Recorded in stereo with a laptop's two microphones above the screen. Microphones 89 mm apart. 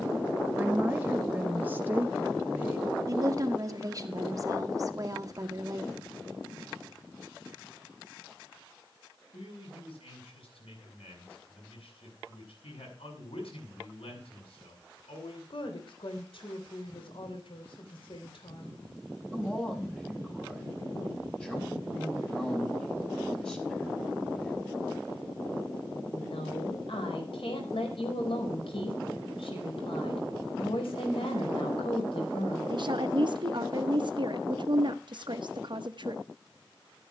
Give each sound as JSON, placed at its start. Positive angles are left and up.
{"t": 0.6, "sound": "a woman speaking", "side_deg": -20, "distance_m": 1.1}
{"t": 3.1, "sound": "a woman speaking", "side_deg": -40, "distance_m": 1.8}
{"t": 9.3, "sound": "a man speaking", "side_deg": 85, "distance_m": 7.0}
{"t": 15.5, "sound": "a woman speaking", "side_deg": 65, "distance_m": 3.5}
{"t": 19.3, "sound": "a man speaking", "side_deg": 5, "distance_m": 6.0}
{"t": 26.1, "sound": "a woman speaking", "side_deg": 75, "distance_m": 5.0}
{"t": 32.7, "sound": "a woman speaking", "side_deg": -55, "distance_m": 0.8}